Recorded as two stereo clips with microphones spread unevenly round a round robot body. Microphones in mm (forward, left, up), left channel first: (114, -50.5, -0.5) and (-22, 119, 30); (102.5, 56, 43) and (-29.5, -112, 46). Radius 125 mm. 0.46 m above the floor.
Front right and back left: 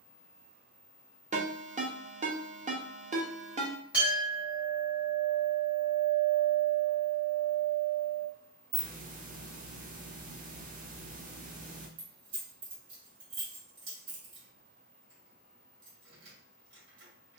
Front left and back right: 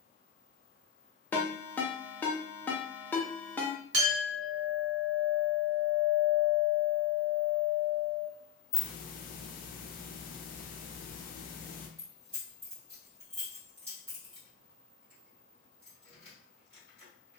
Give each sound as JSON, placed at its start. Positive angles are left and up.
{"t": 1.3, "sound": "a ringtone", "azimuth_deg": 115, "distance_m": 0.7}
{"t": 3.9, "sound": "a clink", "azimuth_deg": -145, "distance_m": 1.2}
{"t": 8.7, "sound": "a hiss", "azimuth_deg": 80, "distance_m": 0.7}
{"t": 12.0, "sound": "keys jangling", "azimuth_deg": 150, "distance_m": 1.9}